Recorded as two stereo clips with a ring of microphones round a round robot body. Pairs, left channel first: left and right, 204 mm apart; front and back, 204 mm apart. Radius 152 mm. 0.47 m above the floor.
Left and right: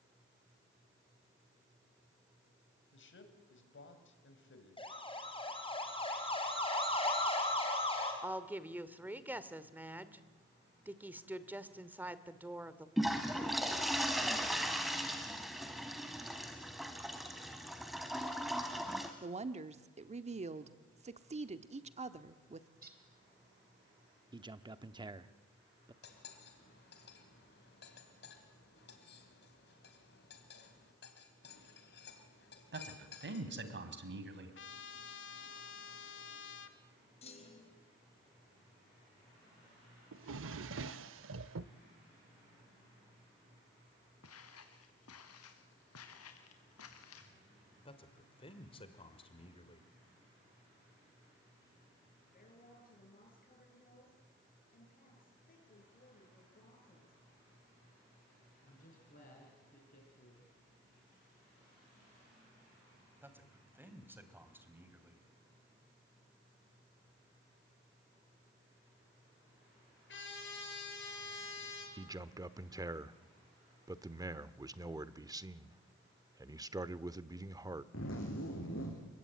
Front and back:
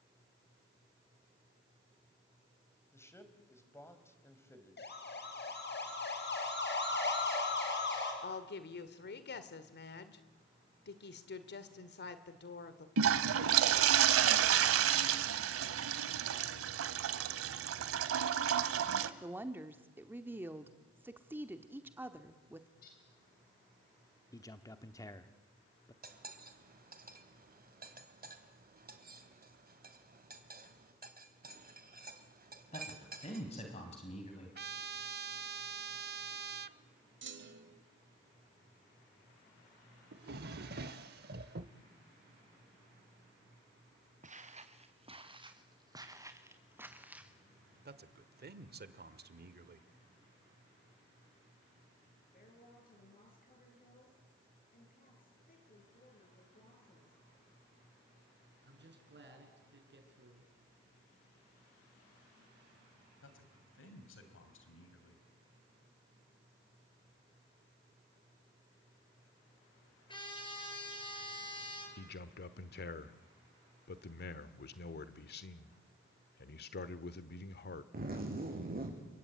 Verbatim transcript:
The ship is bought and fitted. I'll give you three guesses, Madge. Dickie stood just inside the door of the... The wonders it revealed succeeded each other with... He jumped up in terror. That's a thing, said Constantine eagerly. That's a good thing, said Constantine eagerly. Farewell to the moss-covered hills and paths thickly bordered with blossoms. I'm just glad we get through it. That's a good thing, said Constantine eagerly. He jumped up in terror, but the mare was nowhere to be seen, and he started with a beating heart.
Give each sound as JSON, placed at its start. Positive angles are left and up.
{"t": 2.9, "sound": "a man speaking", "azimuth_deg": 75, "distance_m": 3.5}
{"t": 4.8, "sound": "a siren", "azimuth_deg": 30, "distance_m": 4.0}
{"t": 8.2, "sound": "a woman speaking", "azimuth_deg": -10, "distance_m": 1.8}
{"t": 13.0, "sound": "a toilet flushing", "azimuth_deg": 180, "distance_m": 1.0}
{"t": 19.2, "sound": "a woman speaking", "azimuth_deg": -105, "distance_m": 1.0}
{"t": 22.8, "sound": "a bird", "azimuth_deg": -50, "distance_m": 3.0}
{"t": 24.3, "sound": "a man speaking", "azimuth_deg": -50, "distance_m": 1.1}
{"t": 26.0, "sound": "cutlery clinking", "azimuth_deg": 140, "distance_m": 2.0}
{"t": 32.7, "sound": "a man speaking", "azimuth_deg": -65, "distance_m": 3.0}
{"t": 34.5, "sound": "a trumpet", "azimuth_deg": 140, "distance_m": 0.8}
{"t": 37.2, "sound": "a clunk", "azimuth_deg": 155, "distance_m": 1.7}
{"t": 40.1, "sound": "a drawer", "azimuth_deg": -125, "distance_m": 0.5}
{"t": 44.2, "sound": "footsteps", "azimuth_deg": 130, "distance_m": 3.0}
{"t": 47.9, "sound": "a man speaking", "azimuth_deg": 155, "distance_m": 1.6}
{"t": 52.3, "sound": "a woman speaking", "azimuth_deg": 45, "distance_m": 10.0}
{"t": 58.6, "sound": "a man speaking", "azimuth_deg": 150, "distance_m": 5.5}
{"t": 63.2, "sound": "a man speaking", "azimuth_deg": -10, "distance_m": 3.5}
{"t": 70.1, "sound": "a trumpet", "azimuth_deg": 65, "distance_m": 9.5}
{"t": 72.0, "sound": "a man speaking", "azimuth_deg": -20, "distance_m": 1.1}
{"t": 77.9, "sound": "a zipper", "azimuth_deg": 135, "distance_m": 5.5}